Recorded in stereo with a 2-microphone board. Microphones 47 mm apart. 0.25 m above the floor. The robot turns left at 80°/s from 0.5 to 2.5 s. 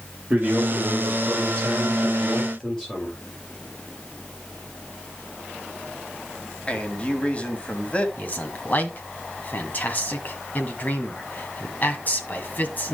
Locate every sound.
0.3 s a man speaking: 35° right, 6.5 m; by 3.2 s 165° left, 6.5 m
6.7 s a man speaking: 30° left (ahead or behind), 1.8 m
8.2 s a man speaking: 40° left (ahead or behind), 1.9 m